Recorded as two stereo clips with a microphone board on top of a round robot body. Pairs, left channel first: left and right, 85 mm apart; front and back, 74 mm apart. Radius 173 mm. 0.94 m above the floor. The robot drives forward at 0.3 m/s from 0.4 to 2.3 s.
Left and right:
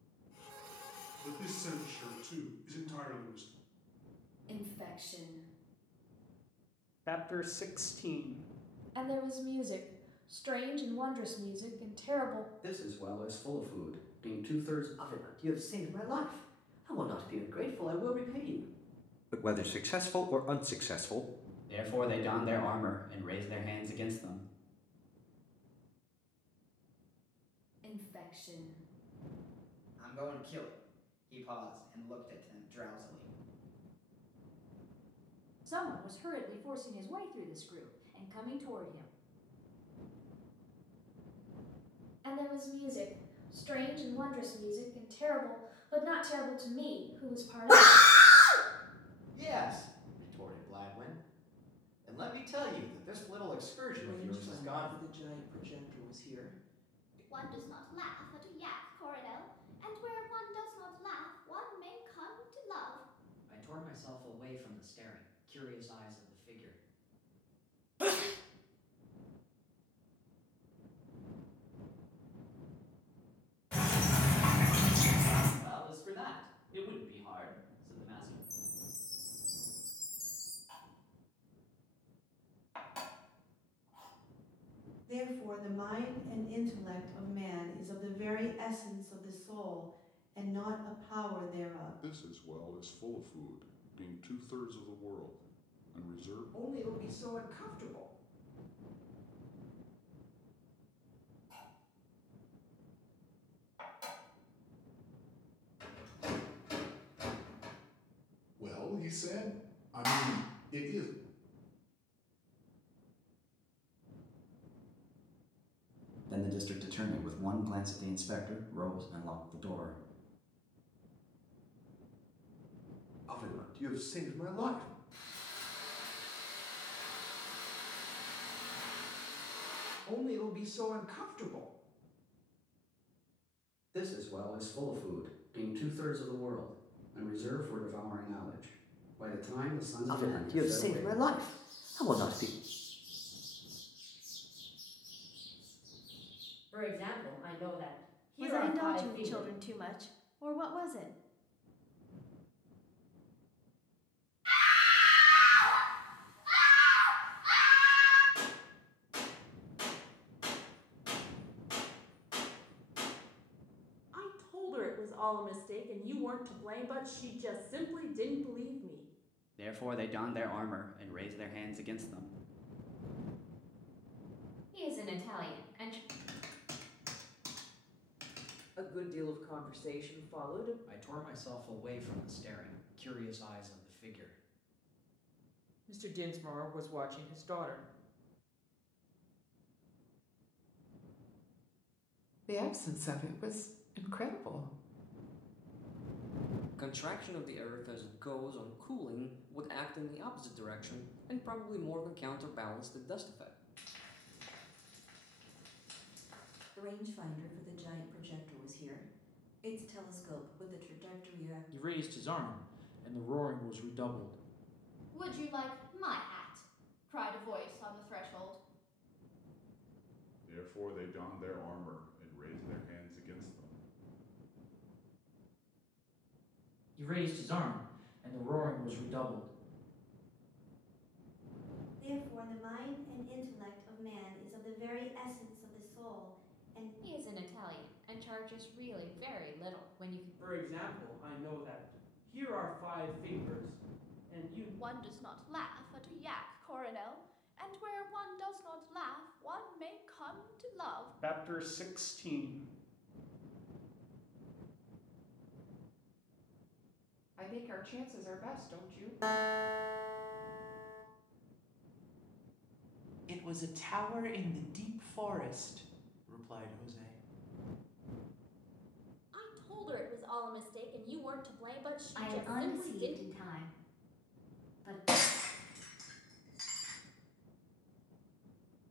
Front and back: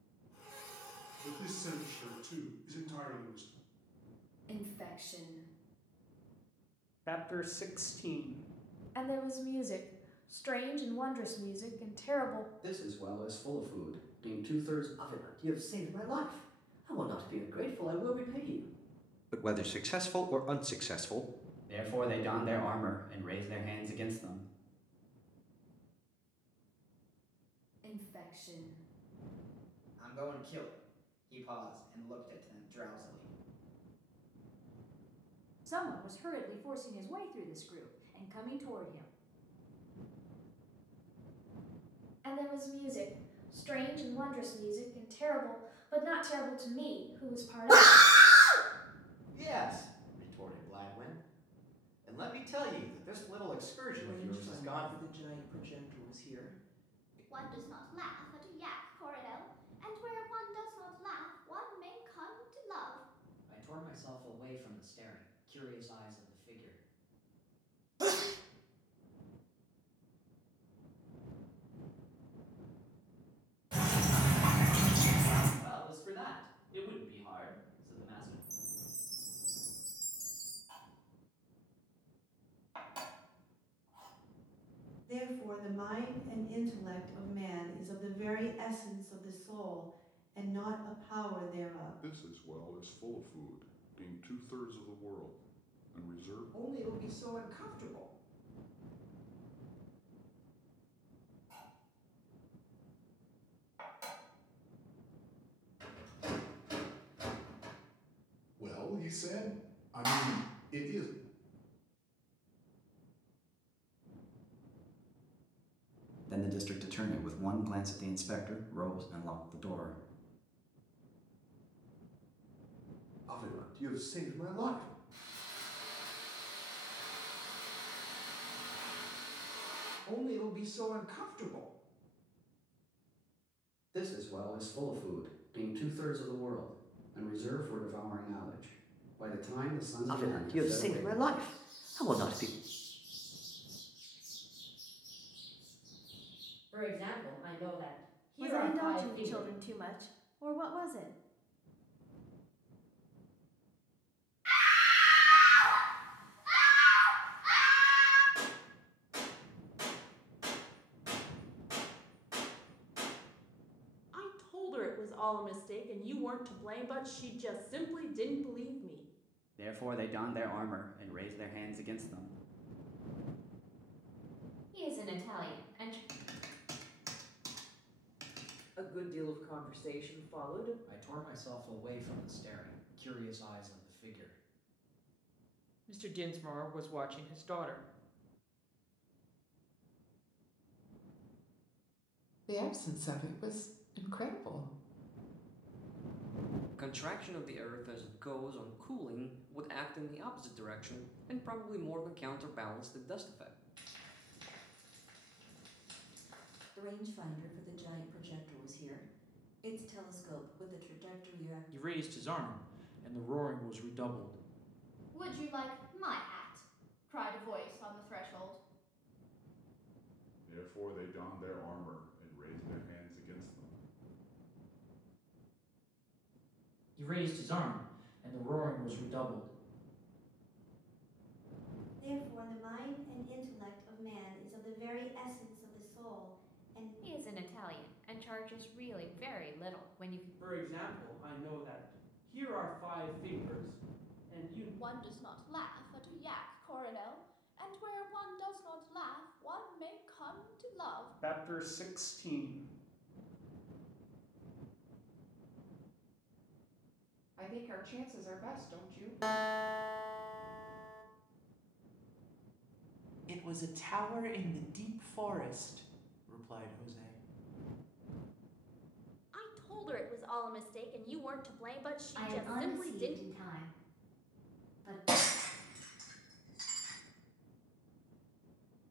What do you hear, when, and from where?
1.2 s a man speaking: 170° right, 1.3 m
4.5 s a woman speaking: 120° right, 1.7 m
7.1 s a man speaking: 45° left, 0.6 m
8.9 s a woman speaking: 60° right, 0.6 m
12.6 s a man speaking: 160° left, 1.1 m
15.0 s a man speaking: 170° right, 1.1 m
19.3 s a man speaking: 70° left, 0.6 m
21.7 s a man speaking: 110° left, 1.1 m
27.8 s a woman speaking: 165° right, 0.9 m
30.0 s a man speaking: 160° right, 1.7 m
35.7 s a woman speaking: 130° right, 0.7 m
42.2 s a woman speaking: 120° right, 2 m
47.7 s a scream: 150° left, 0.6 m
49.4 s a man speaking: 130° right, 1.3 m
54.0 s a woman speaking: 120° right, 1.7 m
57.3 s a woman speaking: 100° left, 0.7 m
63.5 s a man speaking: 170° right, 1.3 m
68.0 s a sneeze: 160° right, 0.5 m
73.7 s dripping: 170° left, 1.4 m
75.6 s a man speaking: 145° right, 1.3 m
78.4 s a chime: 135° right, 0.8 m
80.7 s cutlery clinking: 175° left, 1.0 m
85.1 s a woman speaking: 140° right, 1.9 m
92.0 s a man speaking: 65° left, 0.6 m
96.5 s a woman speaking: 150° left, 1.1 m
101.5 s cutlery clinking: 130° right, 1.7 m
105.8 s a rattle: 140° left, 1.4 m
108.6 s a man speaking: 140° right, 1.8 m
110.0 s a clap: straight behind, 1.4 m
116.3 s a man speaking: 90° right, 1.1 m
123.3 s a man speaking: 175° left, 1.1 m
125.1 s sawing: 140° left, 0.7 m
130.1 s a woman speaking: 170° right, 1.4 m
133.9 s a man speaking: 150° right, 1.8 m
140.1 s a man speaking: 75° left, 0.6 m
141.5 s a bird: 155° left, 0.7 m
146.7 s a man speaking: 155° left, 1.3 m
148.4 s a woman speaking: 170° right, 0.8 m
154.4 s a scream: 105° right, 1.7 m
158.3 s a gunshot: 130° left, 0.8 m
164.1 s a woman speaking: 75° right, 0.8 m
169.6 s a man speaking: 170° right, 0.6 m
174.7 s a woman speaking: 170° right, 1.6 m
176.1 s typing on a keyboard: 145° right, 0.8 m
178.8 s a woman speaking: 65° left, 1.0 m
180.9 s a man speaking: 175° left, 1.1 m
185.9 s a woman speaking: 110° right, 0.6 m
192.5 s a woman speaking: 25° left, 0.5 m
196.8 s a man speaking: 105° left, 0.7 m
203.8 s frying: 160° left, 1.1 m
206.8 s a woman speaking: 150° right, 1.2 m
211.7 s a man speaking: 95° left, 0.6 m
215.1 s a woman speaking: 75° left, 0.9 m
220.5 s a man speaking: 45° left, 0.6 m
227.0 s a man speaking: 160° right, 1.8 m
232.0 s a woman speaking: 155° right, 1.7 m
237.0 s a woman speaking: 65° right, 0.6 m
240.4 s a man speaking: 150° right, 1.4 m
244.8 s a woman speaking: 5° right, 0.5 m
251.2 s a man speaking: 20° left, 0.8 m
257.4 s a woman speaking: 160° left, 1.1 m
259.2 s a guitar: 85° right, 0.9 m
263.3 s a man speaking: 150° right, 0.9 m
269.3 s a woman speaking: 75° right, 0.6 m
272.1 s a woman speaking: 140° left, 1.4 m
275.1 s breaking glass: straight behind, 0.9 m